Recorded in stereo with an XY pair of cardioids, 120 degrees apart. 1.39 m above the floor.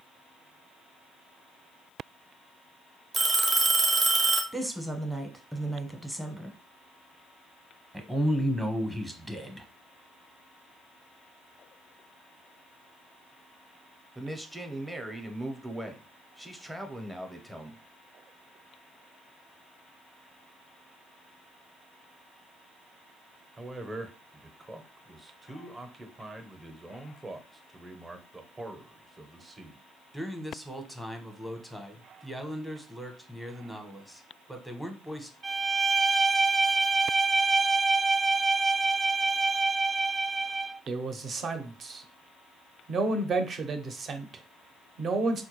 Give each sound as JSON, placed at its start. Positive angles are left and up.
{"t": 3.1, "sound": "a phone ringing", "azimuth_deg": -25, "distance_m": 0.7}
{"t": 4.5, "sound": "a woman speaking", "azimuth_deg": -5, "distance_m": 0.8}
{"t": 7.9, "sound": "a man speaking", "azimuth_deg": -10, "distance_m": 0.9}
{"t": 14.2, "sound": "a man speaking", "azimuth_deg": -10, "distance_m": 0.7}
{"t": 23.6, "sound": "a man speaking", "azimuth_deg": -20, "distance_m": 0.7}
{"t": 30.1, "sound": "a man speaking", "azimuth_deg": -5, "distance_m": 0.8}
{"t": 35.4, "sound": "a violin", "azimuth_deg": -35, "distance_m": 0.6}
{"t": 40.9, "sound": "a man speaking", "azimuth_deg": -45, "distance_m": 0.7}